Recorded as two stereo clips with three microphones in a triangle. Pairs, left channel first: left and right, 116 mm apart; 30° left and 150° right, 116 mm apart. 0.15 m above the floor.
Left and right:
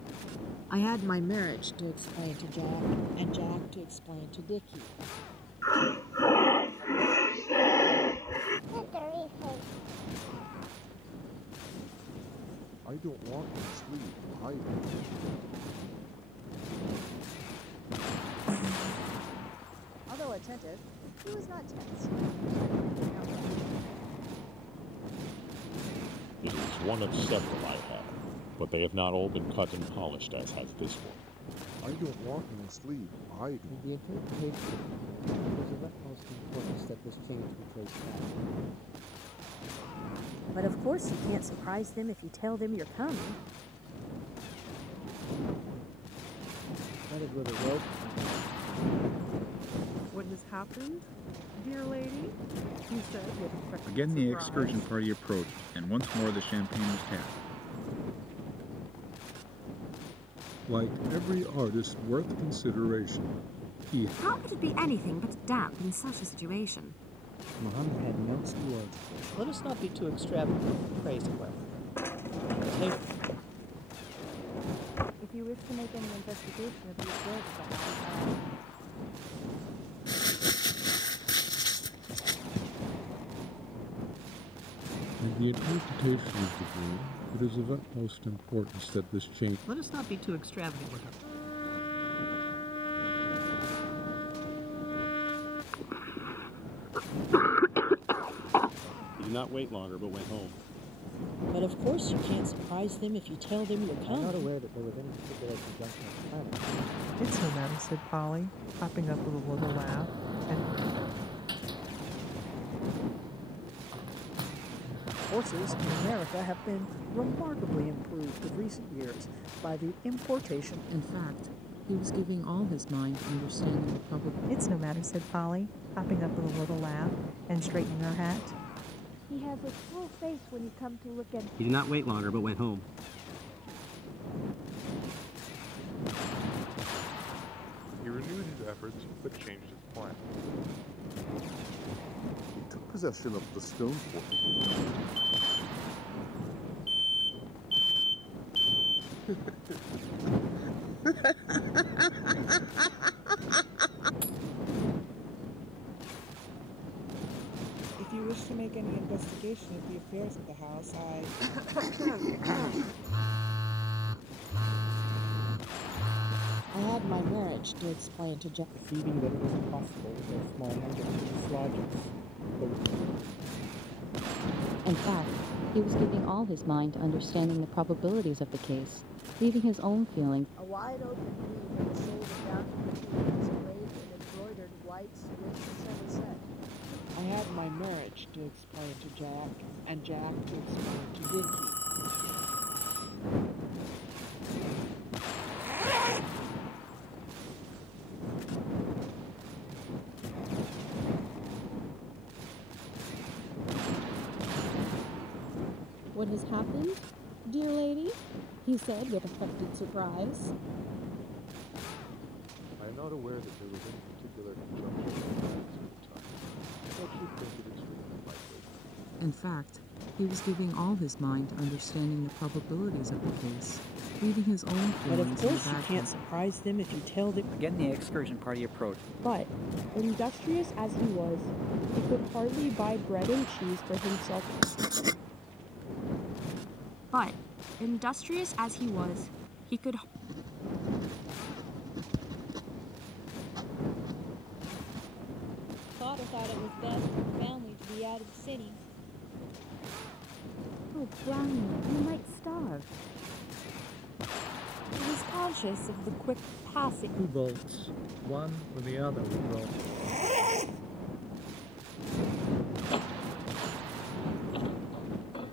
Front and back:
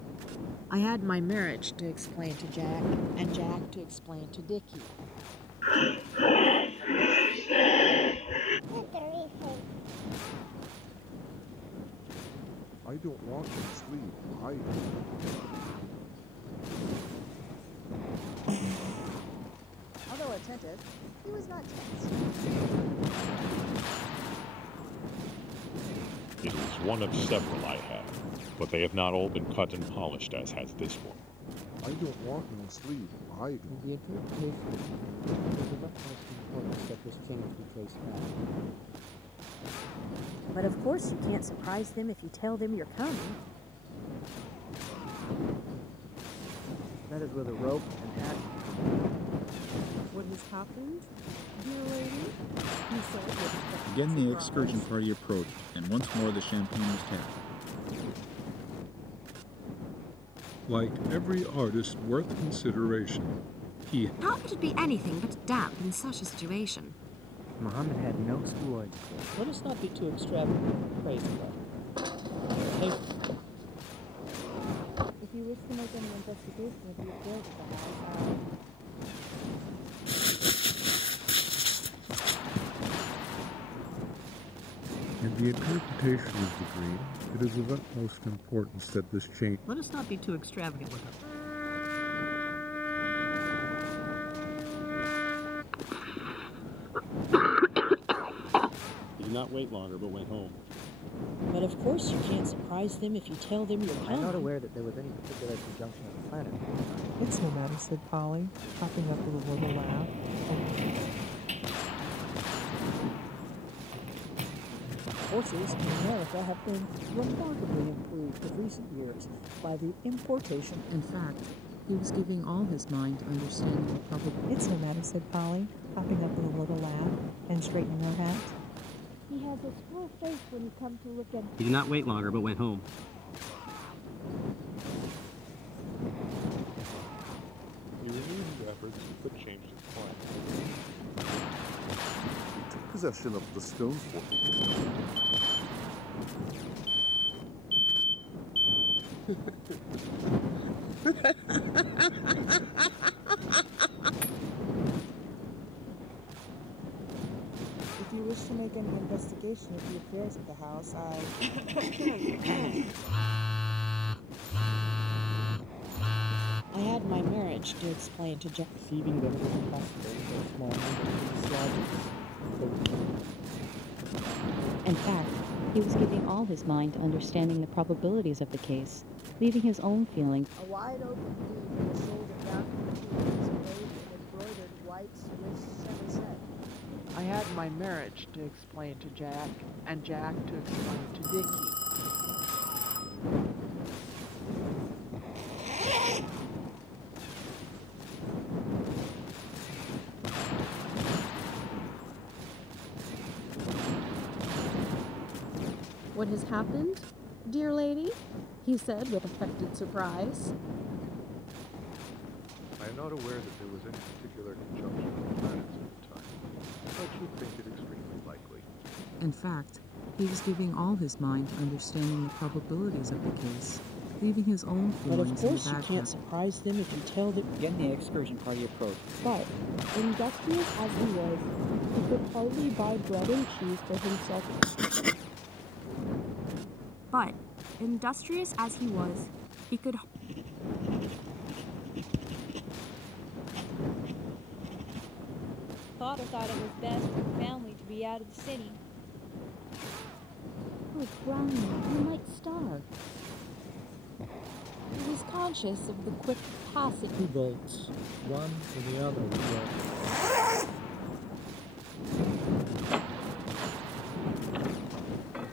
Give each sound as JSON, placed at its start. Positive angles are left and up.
{"t": 0.7, "sound": "a woman speaking", "azimuth_deg": 160}
{"t": 5.6, "sound": "breathing", "azimuth_deg": 30}
{"t": 8.7, "sound": "a child speaking", "azimuth_deg": -170}
{"t": 12.8, "sound": "a man speaking", "azimuth_deg": -35}
{"t": 18.5, "sound": "a snare drum", "azimuth_deg": -160}
{"t": 20.1, "sound": "a woman speaking", "azimuth_deg": -30}
{"t": 26.4, "sound": "a man speaking", "azimuth_deg": -50}
{"t": 31.8, "sound": "a man speaking", "azimuth_deg": -30}
{"t": 33.7, "sound": "a man speaking", "azimuth_deg": 150}
{"t": 40.5, "sound": "a woman speaking", "azimuth_deg": -30}
{"t": 47.1, "sound": "a man speaking", "azimuth_deg": -60}
{"t": 50.1, "sound": "a woman speaking", "azimuth_deg": 170}
{"t": 53.9, "sound": "a man speaking", "azimuth_deg": 20}
{"t": 60.7, "sound": "a man speaking", "azimuth_deg": -50}
{"t": 64.2, "sound": "a woman speaking", "azimuth_deg": 120}
{"t": 67.6, "sound": "a man speaking", "azimuth_deg": -75}
{"t": 69.4, "sound": "a man speaking", "azimuth_deg": 180}
{"t": 72.0, "sound": "a drawer", "azimuth_deg": 160}
{"t": 75.2, "sound": "a woman speaking", "azimuth_deg": 180}
{"t": 80.1, "sound": "crumpling", "azimuth_deg": 50}
{"t": 85.2, "sound": "a man speaking", "azimuth_deg": -95}
{"t": 89.7, "sound": "a man speaking", "azimuth_deg": -30}
{"t": 91.2, "sound": "a trumpet", "azimuth_deg": 100}
{"t": 95.7, "sound": "a cough", "azimuth_deg": 130}
{"t": 99.2, "sound": "a man speaking", "azimuth_deg": 175}
{"t": 101.5, "sound": "a woman speaking", "azimuth_deg": -120}
{"t": 104.1, "sound": "a man speaking", "azimuth_deg": -50}
{"t": 107.2, "sound": "a woman speaking", "azimuth_deg": 170}
{"t": 109.6, "sound": "a sliding door", "azimuth_deg": -140}
{"t": 115.1, "sound": "a man speaking", "azimuth_deg": 175}
{"t": 120.9, "sound": "a woman speaking", "azimuth_deg": -115}
{"t": 124.5, "sound": "a woman speaking", "azimuth_deg": -175}
{"t": 129.3, "sound": "a woman speaking", "azimuth_deg": 175}
{"t": 131.6, "sound": "a man speaking", "azimuth_deg": -105}
{"t": 138.0, "sound": "a man speaking", "azimuth_deg": -175}
{"t": 142.6, "sound": "a man speaking", "azimuth_deg": 145}
{"t": 144.3, "sound": "an alarm", "azimuth_deg": -110}
{"t": 149.3, "sound": "laughter", "azimuth_deg": 50}
{"t": 154.2, "sound": "a dropped coin", "azimuth_deg": -50}
{"t": 158.0, "sound": "a woman speaking", "azimuth_deg": -95}
{"t": 161.3, "sound": "throat clearing", "azimuth_deg": -150}
{"t": 163.0, "sound": "a phone buzzing", "azimuth_deg": -55}
{"t": 166.7, "sound": "a woman speaking", "azimuth_deg": -140}
{"t": 168.8, "sound": "a man speaking", "azimuth_deg": 20}
{"t": 172.8, "sound": "tapping", "azimuth_deg": 125}
{"t": 174.8, "sound": "a woman speaking", "azimuth_deg": -135}
{"t": 180.6, "sound": "a woman speaking", "azimuth_deg": 150}
{"t": 187.1, "sound": "a woman speaking", "azimuth_deg": -70}
{"t": 191.2, "sound": "a phone ringing", "azimuth_deg": 160}
{"t": 195.3, "sound": "a zipper", "azimuth_deg": -165}
{"t": 206.2, "sound": "a woman speaking", "azimuth_deg": -65}
{"t": 212.8, "sound": "a man speaking", "azimuth_deg": -50}
{"t": 219.2, "sound": "a woman speaking", "azimuth_deg": 60}
{"t": 225.1, "sound": "a woman speaking", "azimuth_deg": 160}
{"t": 227.5, "sound": "a man speaking", "azimuth_deg": 180}
{"t": 229.2, "sound": "a woman speaking", "azimuth_deg": 175}
{"t": 234.6, "sound": "writing", "azimuth_deg": -50}
{"t": 237.1, "sound": "a woman speaking", "azimuth_deg": -165}
{"t": 240.2, "sound": "writing", "azimuth_deg": -145}
{"t": 246.0, "sound": "a woman speaking", "azimuth_deg": -60}
{"t": 250.9, "sound": "a woman speaking", "azimuth_deg": 160}
{"t": 255.0, "sound": "a woman speaking", "azimuth_deg": 160}
{"t": 257.2, "sound": "a man speaking", "azimuth_deg": -170}
{"t": 259.8, "sound": "a zipper", "azimuth_deg": -85}
{"t": 262.9, "sound": "a door slam", "azimuth_deg": 130}